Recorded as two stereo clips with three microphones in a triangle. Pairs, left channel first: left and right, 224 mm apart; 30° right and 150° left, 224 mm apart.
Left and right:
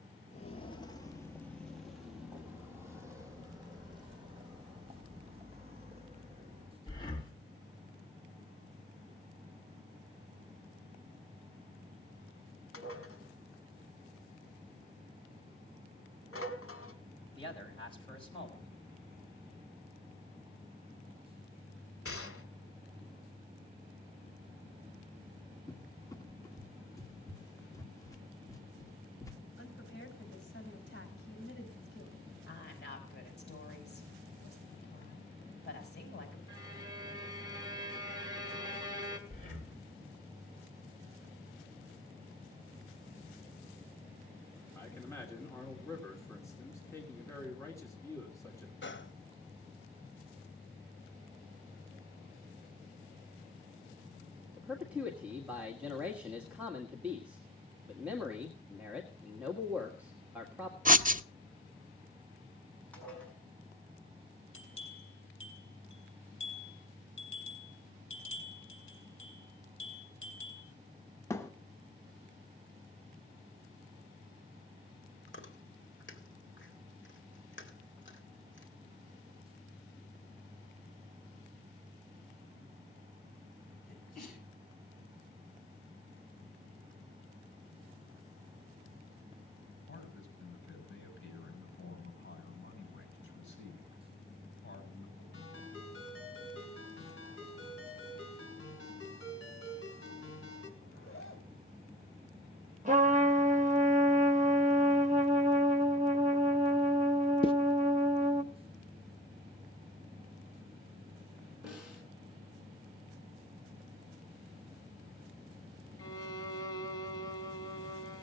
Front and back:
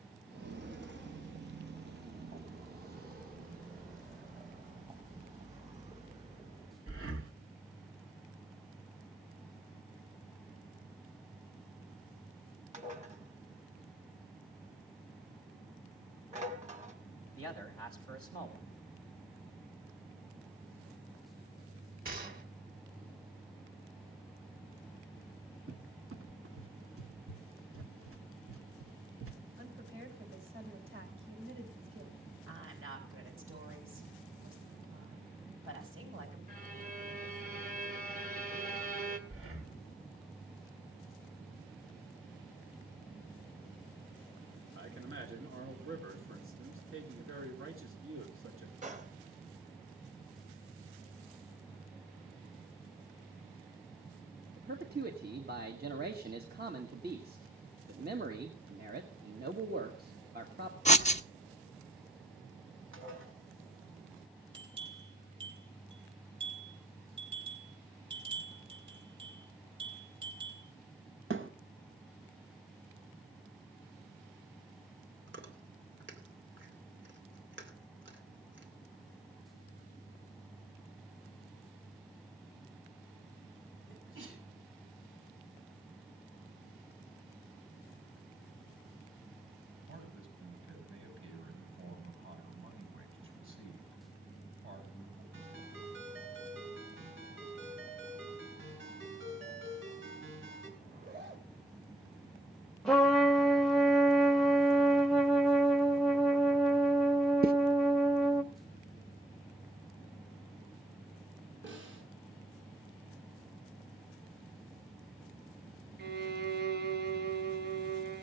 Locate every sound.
0.3 s footsteps: 135° left, 1.2 m; by 6.8 s 150° right, 4 m
6.9 s breathing: 160° left, 2.5 m
12.7 s dishes clattering: 95° left, 1.5 m
17.3 s a man speaking: 155° left, 4.5 m
22.1 s a gunshot: 100° left, 2 m
25.7 s a cupboard door: 165° left, 1.3 m
29.6 s a woman speaking: 120° left, 5 m
32.5 s a woman speaking: 130° left, 5.5 m
36.5 s a violin: 160° right, 2 m
39.3 s breathing: 145° left, 3 m
44.8 s a man speaking: 165° left, 3 m
48.8 s a gunshot: 100° left, 1.4 m
54.6 s a man speaking: 175° right, 1.6 m
60.9 s writing: 70° right, 0.6 m
62.9 s dishes clattering: 175° left, 5 m
64.5 s a bell: 120° left, 4.5 m
71.3 s a thud: 165° left, 1.3 m
75.3 s chewing: 120° left, 2.5 m
83.9 s a sneeze: 175° left, 8.5 m
89.9 s a man speaking: 125° left, 6 m
95.3 s a ringtone: 120° left, 6.5 m
100.8 s a zipper: 115° left, 2.5 m
102.8 s a trumpet: 115° right, 1.0 m
107.4 s a zipper: 140° left, 0.5 m
111.6 s a snare drum: 175° right, 6 m
116.0 s a violin: 155° left, 0.8 m